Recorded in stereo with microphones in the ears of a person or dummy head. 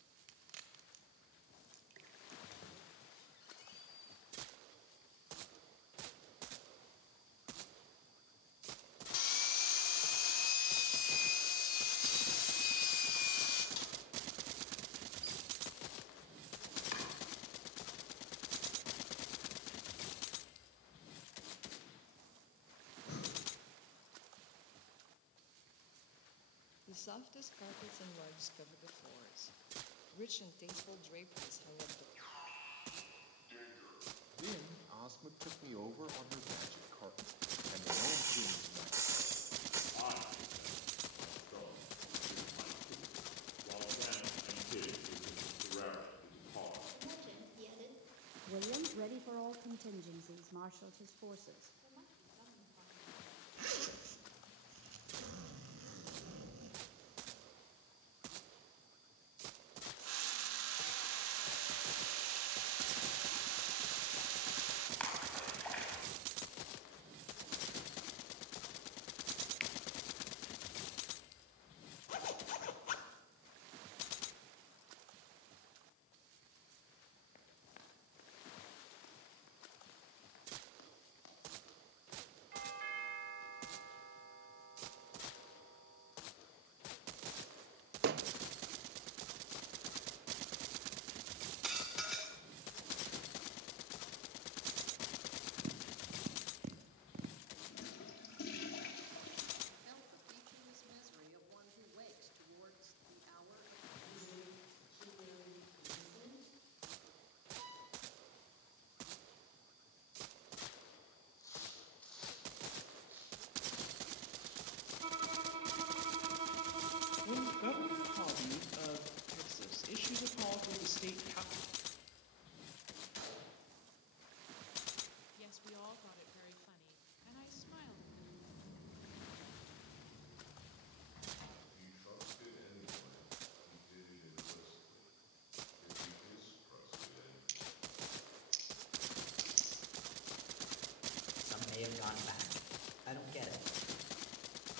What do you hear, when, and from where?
0.3 s a crack: 45° right (ahead or behind), 1.4 m
2.5 s a squeak: 55° left (ahead or behind), 4 m
9.1 s sawing: 50° left (ahead or behind), 3 m
13.8 s a snare drum: 55° left (ahead or behind), 4.5 m
15.2 s a squeak: 10° right (ahead or behind), 2.5 m
16.9 s chopping: 50° left (ahead or behind), 5 m
22.9 s breathing: 55° left (ahead or behind), 0.8 m
26.9 s a woman speaking: 45° left (ahead or behind), 1.1 m
32.1 s an alarm: 5° left (ahead or behind), 9.5 m
34.3 s a man speaking: 30° right (ahead or behind), 1.6 m
37.9 s breaking glass: 15° right (ahead or behind), 1.8 m
39.9 s a man speaking: 50° left (ahead or behind), 3 m
46.9 s a woman speaking: 40° right (ahead or behind), 4 m
48.5 s a woman speaking: 55° right (ahead or behind), 0.9 m
51.8 s a woman speaking: 25° right (ahead or behind), 4 m
53.5 s a zipper: 70° right (ahead or behind), 2.5 m
60.0 s a scream: 80° right, 1.8 m
65.0 s a splash: 5° left (ahead or behind), 6.5 m
69.6 s a finger snap: centre (ahead or behind), 0.6 m
72.1 s a zipper: 45° left (ahead or behind), 1.6 m
77.3 s running footsteps: 35° left (ahead or behind), 5 m; by 83.5 s 80° left, 9 m
82.5 s a doorbell: 50° right (ahead or behind), 1.9 m
88.0 s hammering: 50° right (ahead or behind), 0.5 m
91.6 s dishes clattering: 5° right (ahead or behind), 2.5 m
95.6 s tapping: 40° right (ahead or behind), 0.9 m
97.7 s a toilet flushing: 55° left (ahead or behind), 3 m
99.7 s a woman speaking: 70° right (ahead or behind), 2.5 m
103.9 s a man speaking: 25° left (ahead or behind), 6 m
107.6 s a violin: 35° right (ahead or behind), 4.5 m
111.4 s footsteps: 15° left (ahead or behind), 3 m; by 114.9 s 30° right (ahead or behind), 5 m
115.0 s a violin: 30° right (ahead or behind), 1.6 m
117.2 s a woman speaking: 50° left (ahead or behind), 2.5 m
123.2 s a gunshot: 75° right (ahead or behind), 5 m
125.4 s a woman speaking: 70° left (ahead or behind), 1.4 m
127.2 s a sliding door: 60° left (ahead or behind), 5 m
131.6 s a man speaking: 65° left (ahead or behind), 5.5 m
137.5 s scissors: 65° right (ahead or behind), 4 m
141.4 s a man speaking: 35° left (ahead or behind), 3 m